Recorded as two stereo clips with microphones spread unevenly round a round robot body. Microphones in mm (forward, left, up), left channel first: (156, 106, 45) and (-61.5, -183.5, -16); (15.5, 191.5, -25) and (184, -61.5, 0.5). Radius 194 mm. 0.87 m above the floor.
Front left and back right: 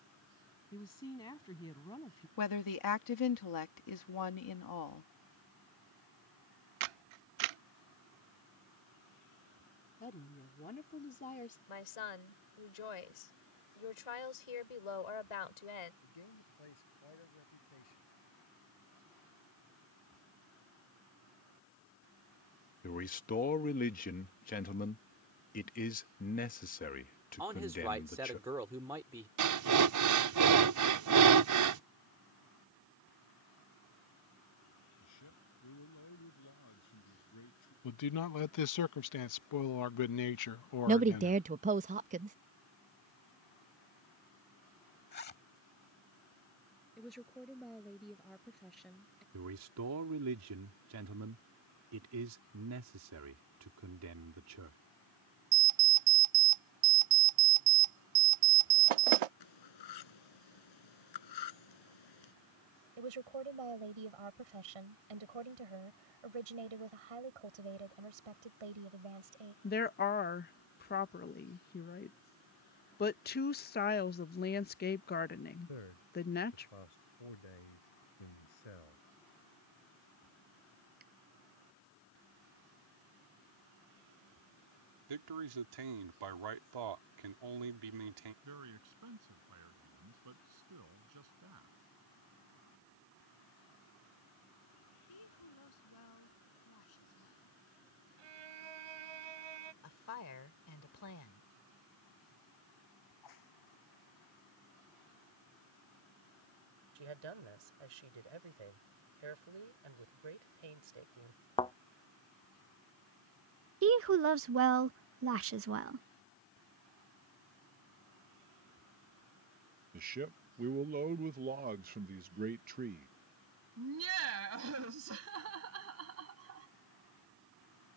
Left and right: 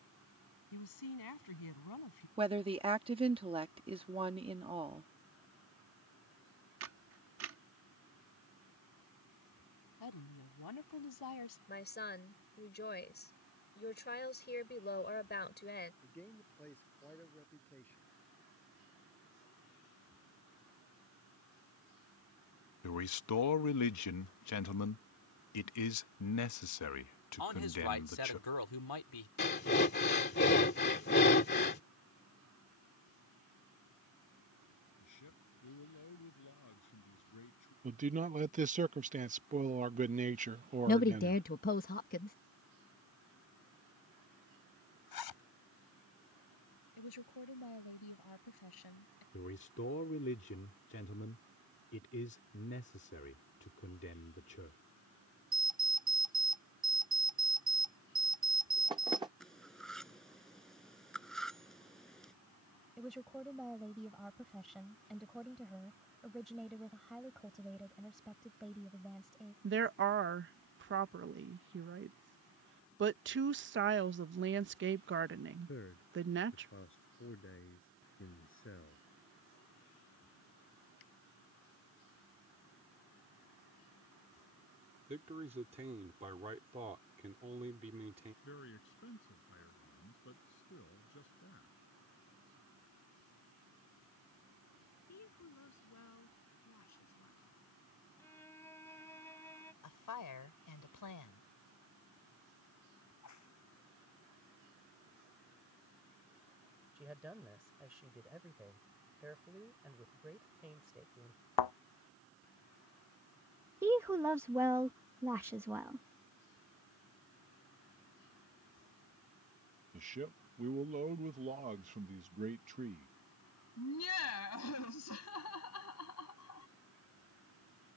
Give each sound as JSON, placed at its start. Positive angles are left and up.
{"t": 0.7, "sound": "a woman speaking", "azimuth_deg": 130}
{"t": 2.4, "sound": "a woman speaking", "azimuth_deg": 15}
{"t": 6.8, "sound": "a camera shutter", "azimuth_deg": -115}
{"t": 10.0, "sound": "a woman speaking", "azimuth_deg": 125}
{"t": 11.7, "sound": "a woman speaking", "azimuth_deg": 65}
{"t": 16.0, "sound": "a man speaking", "azimuth_deg": 40}
{"t": 22.8, "sound": "a man speaking", "azimuth_deg": 125}
{"t": 27.4, "sound": "a man speaking", "azimuth_deg": 150}
{"t": 29.4, "sound": "breathing", "azimuth_deg": -170}
{"t": 35.0, "sound": "a man speaking", "azimuth_deg": 100}
{"t": 37.8, "sound": "a man speaking", "azimuth_deg": 10}
{"t": 40.9, "sound": "a woman speaking", "azimuth_deg": 175}
{"t": 45.1, "sound": "a zipper", "azimuth_deg": 120}
{"t": 47.0, "sound": "a woman speaking", "azimuth_deg": 140}
{"t": 49.3, "sound": "a man speaking", "azimuth_deg": -175}
{"t": 55.5, "sound": "an alarm clock", "azimuth_deg": -135}
{"t": 59.4, "sound": "cutlery clinking", "azimuth_deg": 35}
{"t": 63.0, "sound": "a woman speaking", "azimuth_deg": -145}
{"t": 69.6, "sound": "a woman speaking", "azimuth_deg": -15}
{"t": 75.7, "sound": "a man speaking", "azimuth_deg": 75}
{"t": 81.0, "sound": "a finger snap", "azimuth_deg": 165}
{"t": 85.1, "sound": "a man speaking", "azimuth_deg": -135}
{"t": 88.4, "sound": "a man speaking", "azimuth_deg": -175}
{"t": 95.1, "sound": "a woman speaking", "azimuth_deg": 90}
{"t": 98.2, "sound": "a violin", "azimuth_deg": -150}
{"t": 99.8, "sound": "a woman speaking", "azimuth_deg": 110}
{"t": 103.1, "sound": "a crack", "azimuth_deg": 95}
{"t": 107.0, "sound": "a woman speaking", "azimuth_deg": -140}
{"t": 111.6, "sound": "a thud", "azimuth_deg": 130}
{"t": 113.8, "sound": "a woman speaking", "azimuth_deg": -140}
{"t": 119.9, "sound": "a man speaking", "azimuth_deg": -115}
{"t": 123.8, "sound": "laughter", "azimuth_deg": 175}